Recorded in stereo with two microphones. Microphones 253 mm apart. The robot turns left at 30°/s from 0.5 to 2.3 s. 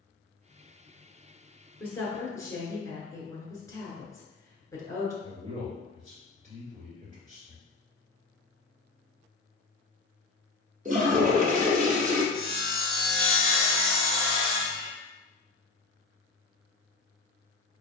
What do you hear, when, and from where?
1.8 s a woman speaking: 10° left (ahead or behind), 1.1 m; by 5.1 s 15° left (ahead or behind), 1.1 m
5.2 s a man speaking: 30° right (ahead or behind), 1.9 m
10.8 s a toilet flushing: 35° right (ahead or behind), 0.9 m
12.3 s sawing: 10° right (ahead or behind), 1.5 m